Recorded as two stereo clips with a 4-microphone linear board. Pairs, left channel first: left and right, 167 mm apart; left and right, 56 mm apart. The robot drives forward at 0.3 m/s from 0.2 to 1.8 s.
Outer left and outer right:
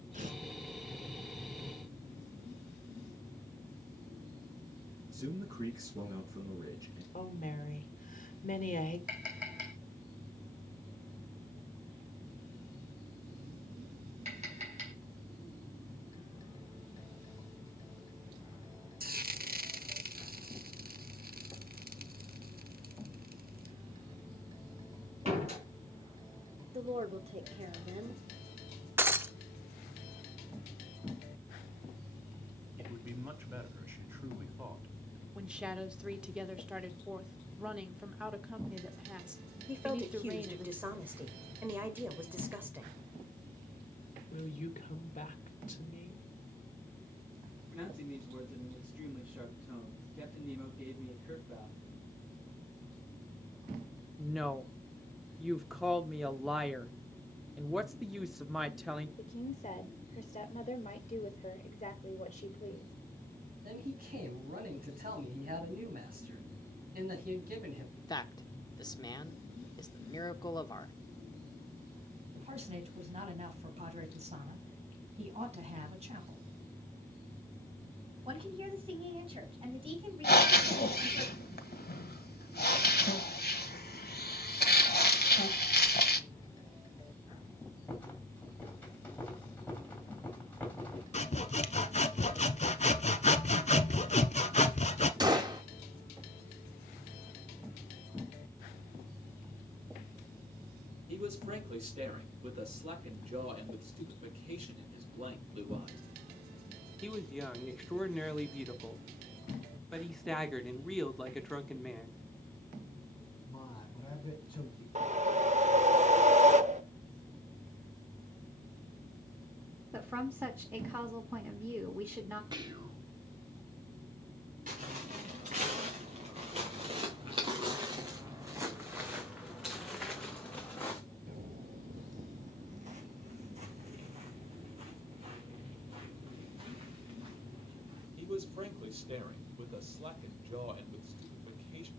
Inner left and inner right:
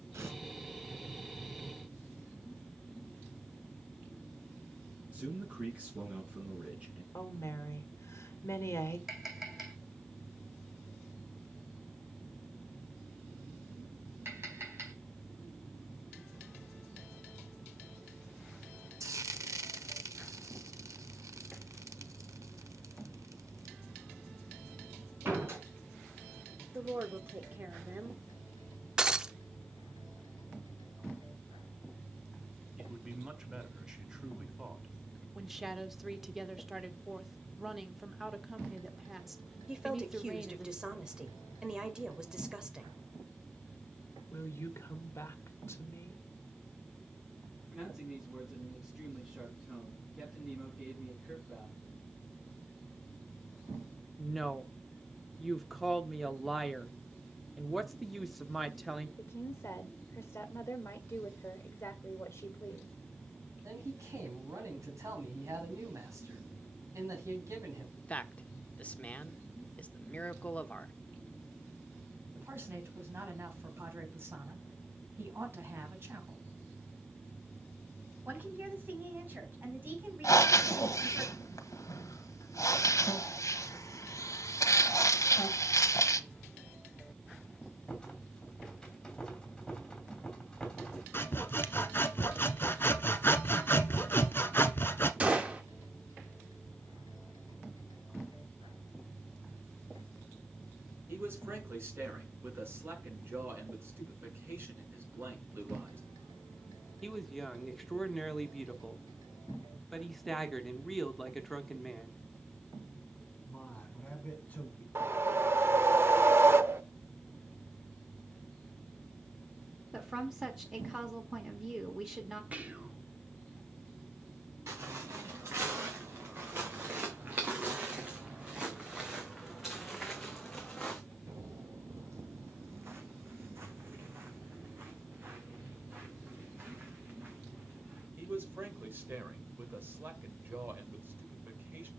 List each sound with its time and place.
0.1 s tearing paper: 50° right (ahead or behind), 2.0 m; by 0.4 s 55° right (ahead or behind), 1.9 m
5.1 s a man speaking: 20° right (ahead or behind), 5 m
7.1 s a woman speaking: 55° left (ahead or behind), 1.7 m
9.1 s tapping: 5° right (ahead or behind), 5.5 m
14.2 s tapping: 45° right (ahead or behind), 4.5 m
19.0 s frying: 65° right (ahead or behind), 0.8 m
25.2 s a door slam: 40° right (ahead or behind), 4 m
26.7 s a woman speaking: 40° right (ahead or behind), 0.9 m
29.0 s breaking glass: 15° right (ahead or behind), 0.6 m
32.8 s a man speaking: 15° right (ahead or behind), 1.7 m
35.4 s a woman speaking: 5° right (ahead or behind), 1.2 m
39.7 s a woman speaking: 10° right (ahead or behind), 2 m
44.3 s a woman speaking: 50° left (ahead or behind), 1.3 m
47.7 s a man speaking: 5° right (ahead or behind), 3.5 m
54.2 s a woman speaking: centre (ahead or behind), 0.6 m
59.2 s a woman speaking: 50° left (ahead or behind), 1.6 m
63.6 s a man speaking: 60° right (ahead or behind), 3.5 m
68.0 s a man speaking: 25° left (ahead or behind), 0.8 m
72.3 s a man speaking: 40° right (ahead or behind), 2.5 m
78.2 s a woman speaking: 35° right (ahead or behind), 3.5 m
80.2 s breathing: 75° left (ahead or behind), 1.3 m
87.9 s a rattle: 10° left (ahead or behind), 3 m
91.1 s sawing: 45° left (ahead or behind), 0.8 m
95.2 s a gunshot: 25° right (ahead or behind), 1.6 m
101.1 s a man speaking: 40° right (ahead or behind), 5.5 m
107.0 s a man speaking: centre (ahead or behind), 1.1 m
113.5 s a man speaking: 15° left (ahead or behind), 3 m
115.0 s a whoosh: 45° right (ahead or behind), 0.6 m
119.9 s a woman speaking: 15° right (ahead or behind), 1.2 m
122.5 s whispering: 25° right (ahead or behind), 1.2 m
124.7 s footsteps: 50° right (ahead or behind), 3.5 m; by 131.0 s 15° left (ahead or behind), 2.5 m
131.3 s footsteps: 60° right (ahead or behind), 1.0 m; by 138.1 s 30° right (ahead or behind), 4 m
138.2 s a man speaking: 35° right (ahead or behind), 2 m